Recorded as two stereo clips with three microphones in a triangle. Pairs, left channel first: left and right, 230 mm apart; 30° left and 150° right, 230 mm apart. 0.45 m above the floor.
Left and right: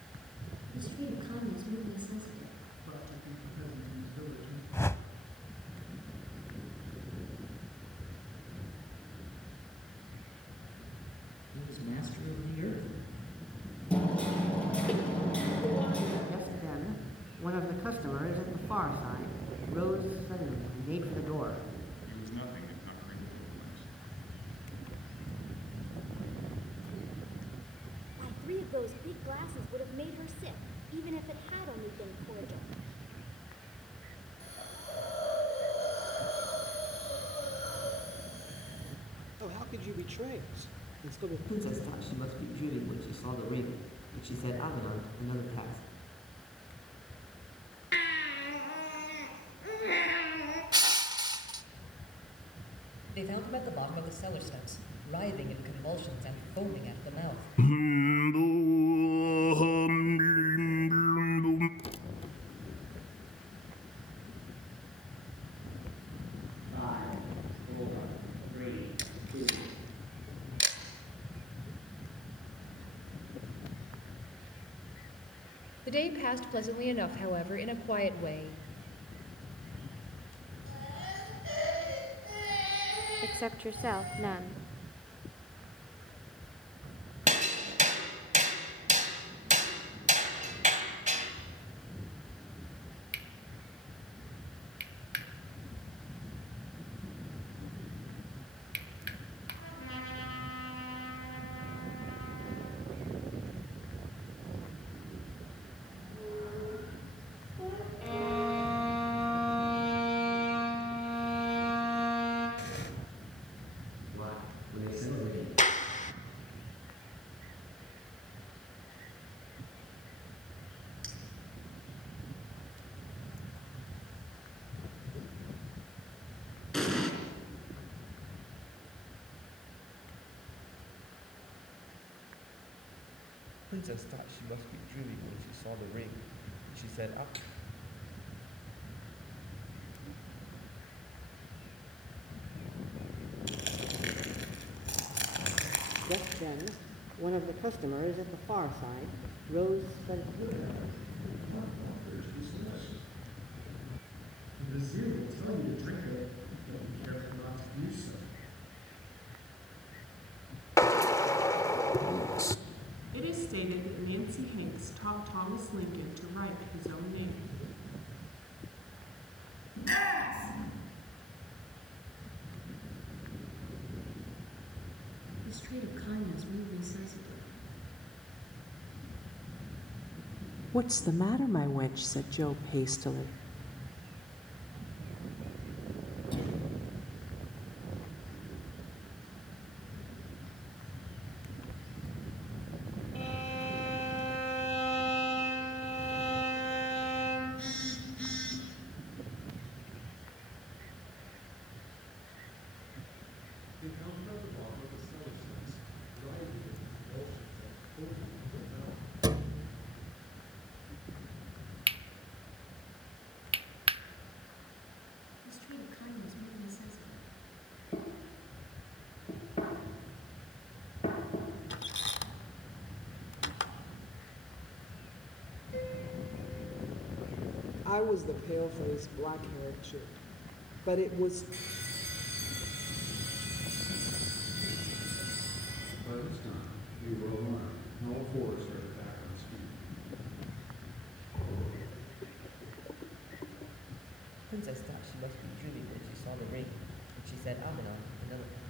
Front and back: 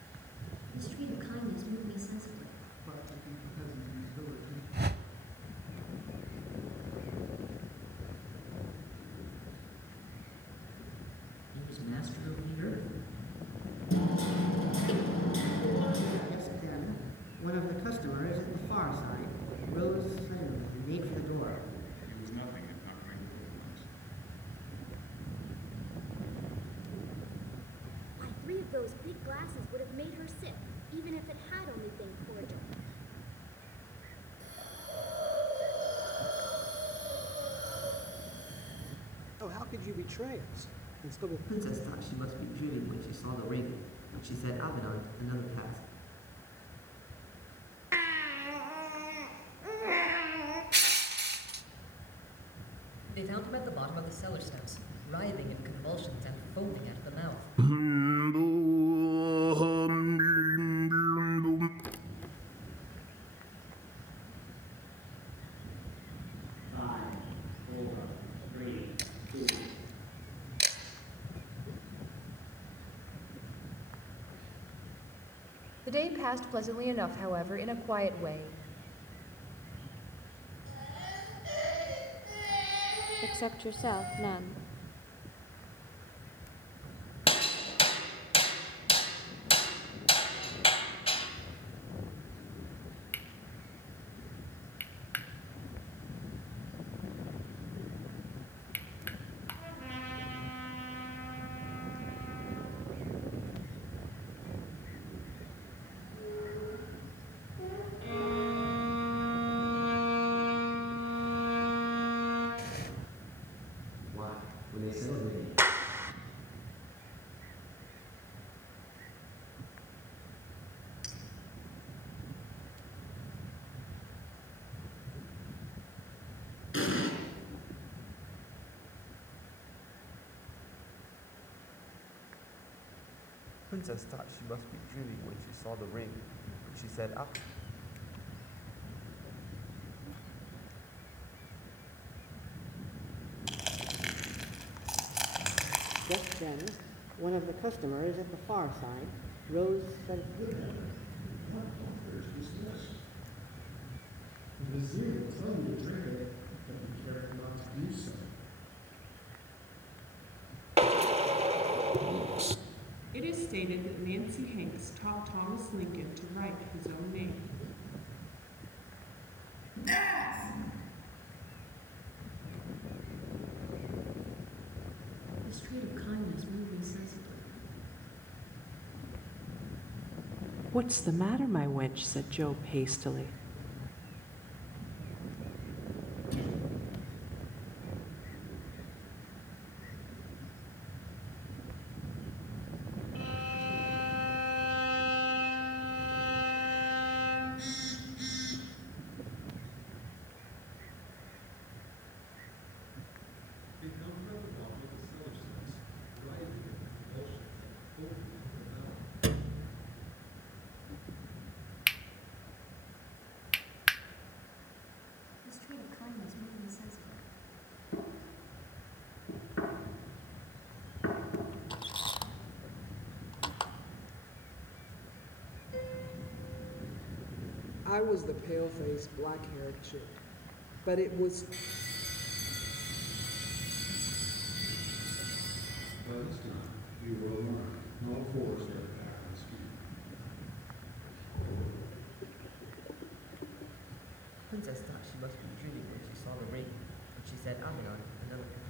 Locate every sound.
0.7 s a woman speaking: 160° right, 7 m
2.9 s a man speaking: 75° right, 5 m
4.7 s a whoosh: 170° left, 0.8 m
11.5 s a man speaking: 35° left, 6.5 m
13.9 s hammering: 5° left, 6.5 m
16.3 s a man speaking: 5° right, 4 m
22.1 s a man speaking: 65° left, 4.5 m
28.2 s a woman speaking: 140° right, 1.4 m
34.4 s a hiss: 155° left, 5 m
39.4 s a man speaking: 85° right, 1.0 m
41.5 s a man speaking: 25° left, 4.5 m
47.9 s a baby crying: 130° left, 2 m
50.7 s crushing: 160° right, 1.1 m
53.1 s a man speaking: 40° left, 3 m
57.6 s singing: 145° left, 0.7 m
61.8 s tearing paper: 100° left, 0.8 m
66.7 s a man speaking: 130° right, 7 m
69.0 s a camera shutter: 110° right, 1.9 m
75.9 s a woman speaking: 135° left, 1.7 m
80.7 s a baby crying: 120° right, 6 m
83.2 s a woman speaking: 15° right, 0.8 m
87.3 s hammering: 35° right, 2 m
93.1 s cutlery clinking: 50° right, 1.5 m
99.6 s a trumpet: 110° left, 8.5 m
105.9 s a squeak: 20° right, 8 m
108.0 s a violin: straight behind, 8 m
112.6 s tearing paper: 65° left, 2.5 m
114.1 s a man speaking: 75° right, 5.5 m
115.6 s a clap: 135° left, 1.2 m
121.0 s a clink: 65° right, 4.5 m
126.7 s an explosion: straight ahead, 4.5 m
133.7 s a man speaking: 45° right, 1.9 m
137.3 s a snare drum: 25° right, 2.5 m
143.5 s crushing: 60° right, 3.5 m
146.1 s a man speaking: 120° right, 1.0 m
150.3 s a man speaking: 115° right, 8.5 m
154.6 s a man speaking: 80° right, 6.5 m
160.8 s a drill: 160° left, 1.0 m
163.1 s a woman speaking: 105° right, 4 m
166.8 s a zipper: 150° left, 1.2 m
169.8 s a shout: 85° left, 5 m
175.4 s a woman speaking: 130° right, 5.5 m
180.7 s a woman speaking: 135° left, 0.8 m
186.3 s a thud: 20° left, 8 m
193.2 s a violin: 25° left, 7 m
197.6 s a phone buzzing: 175° left, 7 m
203.8 s a man speaking: 165° right, 8.5 m
209.2 s a thud: 165° right, 1.0 m
211.9 s cutlery clinking: 65° right, 0.5 m
215.4 s a woman speaking: 110° left, 4 m
217.9 s knocking: 25° left, 4.5 m
221.7 s a squeak: 90° left, 0.9 m
225.7 s a piano: 50° left, 3 m
227.8 s a woman speaking: 45° left, 1.2 m
231.5 s a bell: 10° right, 7 m
236.0 s a man speaking: 170° left, 7.5 m
241.3 s a splash: 40° left, 1.0 m
244.5 s a man speaking: 140° right, 2 m